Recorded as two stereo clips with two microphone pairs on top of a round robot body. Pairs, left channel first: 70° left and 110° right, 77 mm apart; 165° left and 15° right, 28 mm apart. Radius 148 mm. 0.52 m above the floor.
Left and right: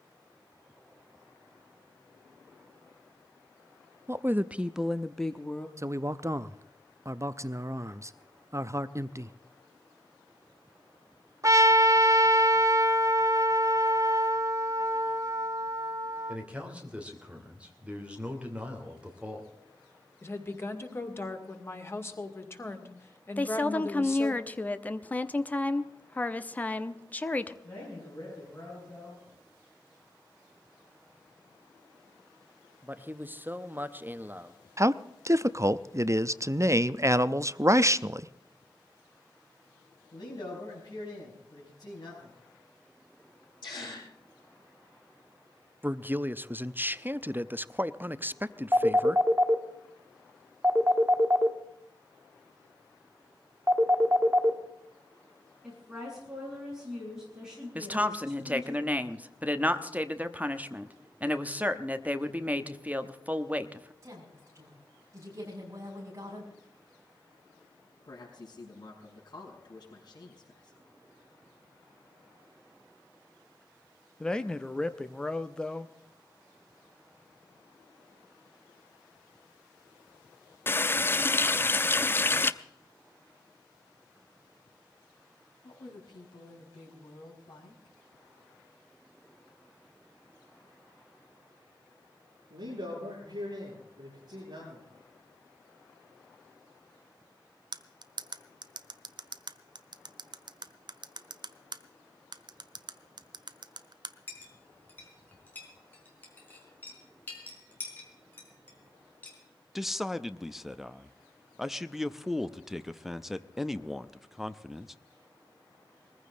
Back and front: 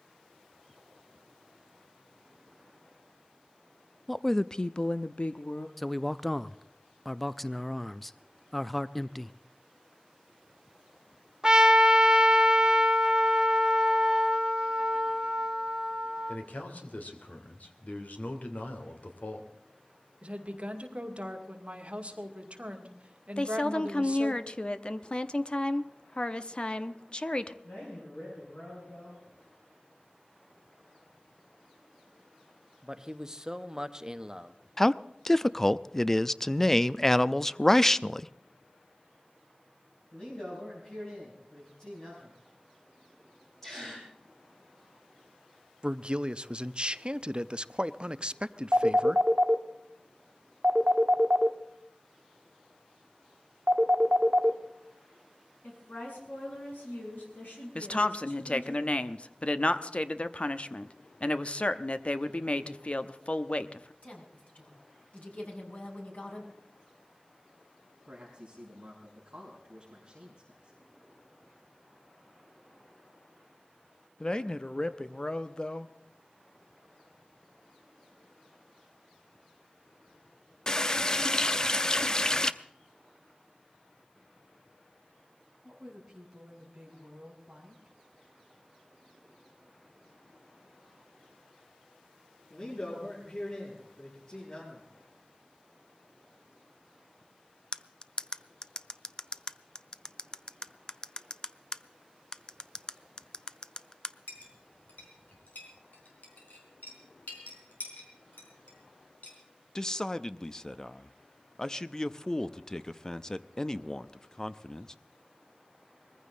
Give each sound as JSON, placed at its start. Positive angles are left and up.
{"t": 4.1, "sound": "a woman speaking", "azimuth_deg": -110, "distance_m": 0.6}
{"t": 5.8, "sound": "a man speaking", "azimuth_deg": -120, "distance_m": 0.6}
{"t": 11.4, "sound": "a trumpet", "azimuth_deg": -70, "distance_m": 1.6}
{"t": 16.3, "sound": "a man speaking", "azimuth_deg": 175, "distance_m": 3.0}
{"t": 20.2, "sound": "a woman speaking", "azimuth_deg": 25, "distance_m": 2.0}
{"t": 23.4, "sound": "a woman speaking", "azimuth_deg": 125, "distance_m": 1.1}
{"t": 27.6, "sound": "a man speaking", "azimuth_deg": 135, "distance_m": 8.5}
{"t": 32.8, "sound": "a man speaking", "azimuth_deg": -55, "distance_m": 1.1}
{"t": 34.8, "sound": "a man speaking", "azimuth_deg": -130, "distance_m": 0.7}
{"t": 40.1, "sound": "a man speaking", "azimuth_deg": 105, "distance_m": 5.5}
{"t": 43.6, "sound": "a gasp", "azimuth_deg": 90, "distance_m": 7.0}
{"t": 45.8, "sound": "a man speaking", "azimuth_deg": -45, "distance_m": 0.7}
{"t": 48.7, "sound": "a phone ringing", "azimuth_deg": -45, "distance_m": 1.4}
{"t": 55.6, "sound": "a woman speaking", "azimuth_deg": 170, "distance_m": 7.0}
{"t": 57.8, "sound": "a woman speaking", "azimuth_deg": 180, "distance_m": 1.1}
{"t": 64.0, "sound": "a woman speaking", "azimuth_deg": -160, "distance_m": 6.5}
{"t": 68.0, "sound": "a man speaking", "azimuth_deg": 45, "distance_m": 4.5}
{"t": 74.2, "sound": "a man speaking", "azimuth_deg": 130, "distance_m": 0.9}
{"t": 80.7, "sound": "a running tap", "azimuth_deg": 110, "distance_m": 0.8}
{"t": 85.6, "sound": "a woman speaking", "azimuth_deg": 70, "distance_m": 4.0}
{"t": 92.5, "sound": "a man speaking", "azimuth_deg": -145, "distance_m": 7.0}
{"t": 97.7, "sound": "cutlery clinking", "azimuth_deg": -130, "distance_m": 0.7}
{"t": 104.3, "sound": "a clink", "azimuth_deg": 140, "distance_m": 4.0}
{"t": 109.8, "sound": "a man speaking", "azimuth_deg": 150, "distance_m": 0.9}